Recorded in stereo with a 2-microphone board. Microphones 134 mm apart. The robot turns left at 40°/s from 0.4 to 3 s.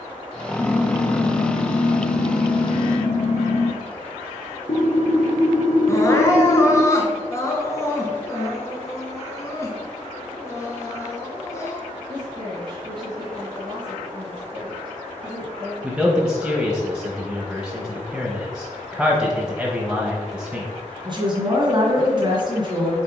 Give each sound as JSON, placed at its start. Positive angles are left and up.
{"t": 0.6, "sound": "typing on a keyboard", "azimuth_deg": 155, "distance_m": 1.0}
{"t": 5.9, "sound": "crying", "side_deg": 20, "distance_m": 1.2}
{"t": 12.1, "sound": "a woman speaking", "side_deg": -35, "distance_m": 1.8}
{"t": 15.8, "sound": "a man speaking", "side_deg": -5, "distance_m": 1.0}
{"t": 21.1, "sound": "a woman speaking", "side_deg": -35, "distance_m": 2.0}